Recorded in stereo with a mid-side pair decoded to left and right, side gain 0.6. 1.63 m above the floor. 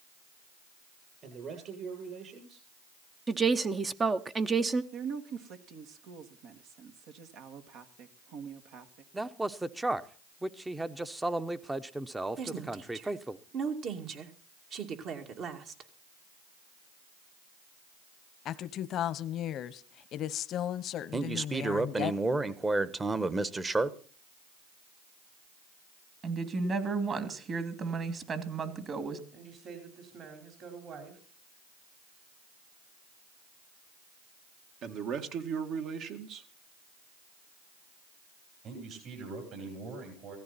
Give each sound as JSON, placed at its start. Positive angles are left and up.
{"t": 1.2, "sound": "a man speaking", "azimuth_deg": -45, "distance_m": 7.0}
{"t": 3.3, "sound": "a woman speaking", "azimuth_deg": -25, "distance_m": 0.9}
{"t": 4.9, "sound": "a woman speaking", "azimuth_deg": -70, "distance_m": 2.0}
{"t": 9.1, "sound": "a man speaking", "azimuth_deg": -10, "distance_m": 0.9}
{"t": 12.4, "sound": "a woman speaking", "azimuth_deg": -55, "distance_m": 2.5}
{"t": 18.4, "sound": "a woman speaking", "azimuth_deg": 55, "distance_m": 0.9}
{"t": 21.1, "sound": "a man speaking", "azimuth_deg": -15, "distance_m": 1.2}
{"t": 26.2, "sound": "a woman speaking", "azimuth_deg": -35, "distance_m": 2.5}
{"t": 29.3, "sound": "a woman speaking", "azimuth_deg": -45, "distance_m": 4.0}
{"t": 34.8, "sound": "a man speaking", "azimuth_deg": -60, "distance_m": 2.0}
{"t": 38.6, "sound": "a man speaking", "azimuth_deg": -55, "distance_m": 9.5}